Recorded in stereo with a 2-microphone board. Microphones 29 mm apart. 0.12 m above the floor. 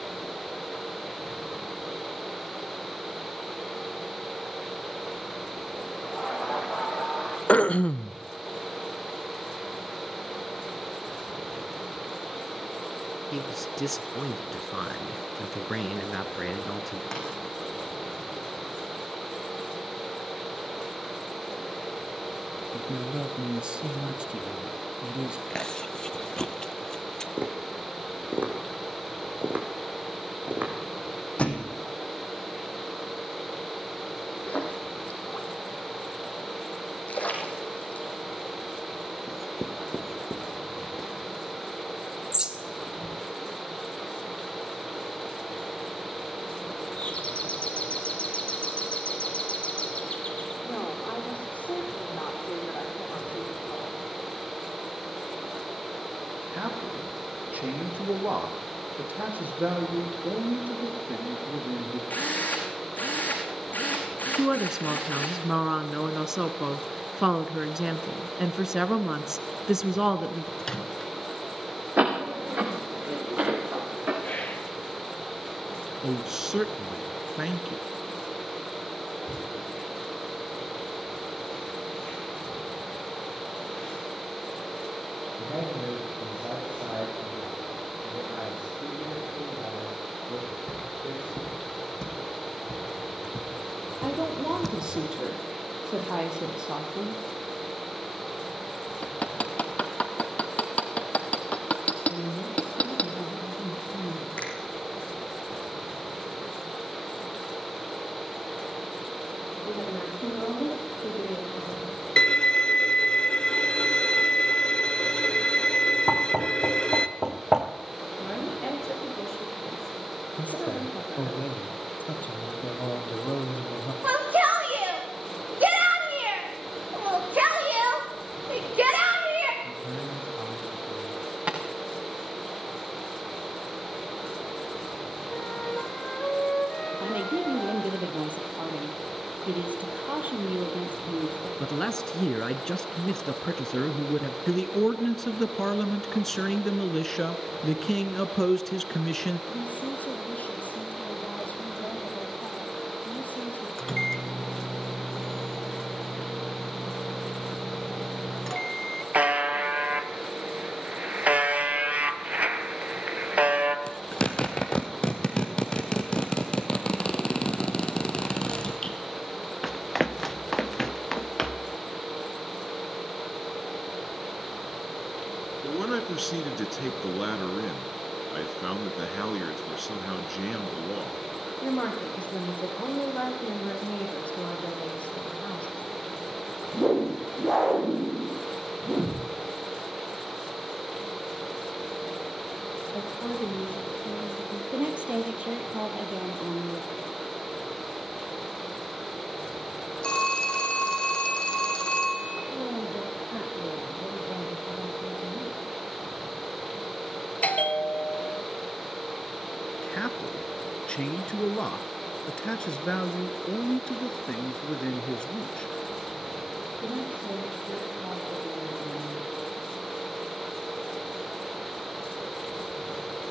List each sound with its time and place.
6.0 s laughter: 15° left (ahead or behind), 6 m
7.5 s throat clearing: 45° left (ahead or behind), 0.7 m
13.3 s a man speaking: 5° left (ahead or behind), 1.1 m
17.1 s tapping: 25° left (ahead or behind), 10 m
22.7 s a man speaking: 35° right (ahead or behind), 1.7 m
25.5 s chewing: 25° left (ahead or behind), 1.3 m
27.4 s tapping: 65° right (ahead or behind), 4 m
31.4 s a thud: 50° left (ahead or behind), 3 m
34.5 s a splash: 60° left (ahead or behind), 4.5 m
39.3 s writing: 5° right (ahead or behind), 1.7 m
42.3 s a bird: 25° right (ahead or behind), 1.5 m
47.0 s a doorbell: 45° left (ahead or behind), 4 m
50.6 s a woman speaking: 65° left (ahead or behind), 4 m
56.4 s a man speaking: 75° right (ahead or behind), 4.5 m
62.1 s a drill: 80° left, 6 m
64.4 s a woman speaking: 20° right (ahead or behind), 1.1 m
70.6 s a microwave: 25° left (ahead or behind), 1.5 m
72.0 s a door slam: 75° right (ahead or behind), 5.5 m
74.2 s whispering: 65° left (ahead or behind), 2.5 m
76.0 s a woman speaking: 15° right (ahead or behind), 1.4 m
79.3 s tearing paper: 25° left (ahead or behind), 9.5 m
85.4 s a man speaking: 55° right (ahead or behind), 7 m
90.3 s footsteps: 40° left (ahead or behind), 5.5 m; by 95.0 s 5° left (ahead or behind), 2 m
94.0 s a woman speaking: 25° right (ahead or behind), 3.5 m
99.0 s hammering: 50° left (ahead or behind), 1.7 m
102.1 s a woman speaking: 45° left (ahead or behind), 7 m
104.4 s a finger snap: 55° left (ahead or behind), 5 m
109.7 s a woman speaking: 60° left (ahead or behind), 9 m
112.2 s a violin: 30° left (ahead or behind), 1.3 m
116.1 s knocking: 25° right (ahead or behind), 2.0 m
118.2 s a woman speaking: 15° left (ahead or behind), 8.5 m
120.3 s a man speaking: 70° left (ahead or behind), 3.5 m
124.0 s a shout: 75° right (ahead or behind), 5.5 m
129.6 s a man speaking: 70° right (ahead or behind), 8 m
131.5 s tapping: 60° right (ahead or behind), 7 m
135.3 s a flute: 50° left (ahead or behind), 5 m
136.9 s a woman speaking: 60° right (ahead or behind), 3 m
141.6 s a man speaking: 20° left (ahead or behind), 1.2 m
144.5 s a man speaking: 10° left (ahead or behind), 1.3 m
149.5 s a woman speaking: 70° left (ahead or behind), 5 m
153.8 s a microwave: 15° left (ahead or behind), 1.1 m
159.1 s a buzzer: 60° right (ahead or behind), 1.8 m
163.9 s a zipper: 35° left (ahead or behind), 2 m
169.6 s running footsteps: centre (ahead or behind), 1.2 m; by 171.8 s 20° left (ahead or behind), 2.5 m
175.6 s a man speaking: 5° right (ahead or behind), 1.5 m
181.6 s a woman speaking: 55° left (ahead or behind), 5 m
186.7 s a whoosh: 10° right (ahead or behind), 6.5 m
192.9 s a woman speaking: 65° left (ahead or behind), 5 m
194.7 s a woman speaking: 45° right (ahead or behind), 3 m
200.0 s a phone ringing: 35° left (ahead or behind), 4 m
202.5 s a woman speaking: 45° right (ahead or behind), 3 m
207.4 s a bell: 60° left (ahead or behind), 1.6 m
209.8 s a man speaking: 35° left (ahead or behind), 1.3 m
216.8 s a woman speaking: 65° right (ahead or behind), 6.5 m